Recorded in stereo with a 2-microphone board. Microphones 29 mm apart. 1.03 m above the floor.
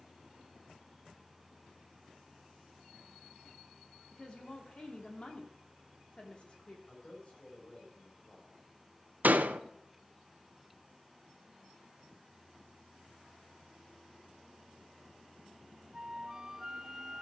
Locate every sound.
4.1 s a woman speaking: 35° left (ahead or behind), 2 m
6.9 s a man speaking: 50° left (ahead or behind), 5 m
9.2 s a door slam: 75° right (ahead or behind), 0.6 m
15.9 s a flute: 20° right (ahead or behind), 0.8 m